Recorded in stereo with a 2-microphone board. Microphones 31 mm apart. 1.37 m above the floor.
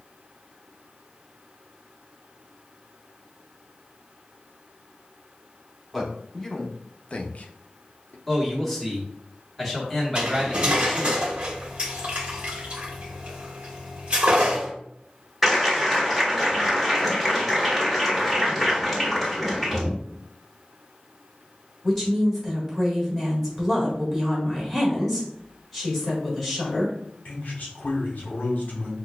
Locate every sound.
5.9 s a man speaking: 10° left (ahead or behind), 0.9 m; by 8.2 s 55° left (ahead or behind), 0.7 m
8.3 s a man speaking: 5° left (ahead or behind), 1.5 m
10.2 s cutlery clinking: 45° right (ahead or behind), 1.3 m
15.4 s a clap: 5° right (ahead or behind), 1.4 m
21.8 s a woman speaking: 15° left (ahead or behind), 1.6 m
27.2 s a man speaking: 75° left (ahead or behind), 1.2 m